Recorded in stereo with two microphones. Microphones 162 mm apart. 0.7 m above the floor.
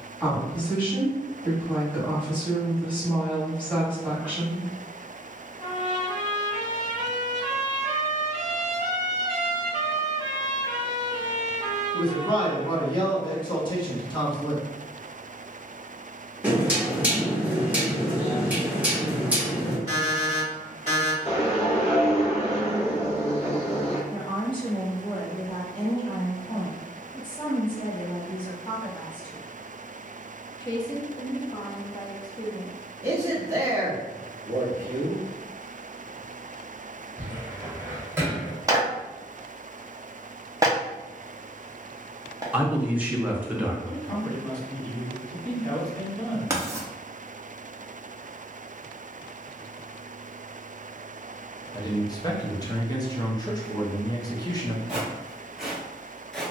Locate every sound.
0.2 s a woman speaking: 5° left (ahead or behind), 1.6 m
5.6 s a trumpet: 40° left (ahead or behind), 1.4 m
11.9 s a man speaking: 30° left (ahead or behind), 0.8 m
16.4 s knocking: 10° right (ahead or behind), 0.9 m
19.9 s an alarm clock: 50° left (ahead or behind), 1.7 m
21.2 s a whoosh: 40° left (ahead or behind), 1.3 m
24.1 s a woman speaking: 30° left (ahead or behind), 1.2 m
30.6 s a woman speaking: 25° left (ahead or behind), 0.6 m
33.0 s a man speaking: 15° right (ahead or behind), 0.8 m
37.2 s a cupboard door: 15° right (ahead or behind), 0.7 m
38.7 s a clap: 20° right (ahead or behind), 0.6 m
42.5 s a man speaking: 10° right (ahead or behind), 0.6 m
43.9 s a man speaking: 35° left (ahead or behind), 1.4 m
46.5 s writing: 20° right (ahead or behind), 0.7 m
51.7 s a man speaking: 25° left (ahead or behind), 0.6 m
54.9 s footsteps: 5° right (ahead or behind), 1.3 m; by 56.5 s 5° left (ahead or behind), 0.7 m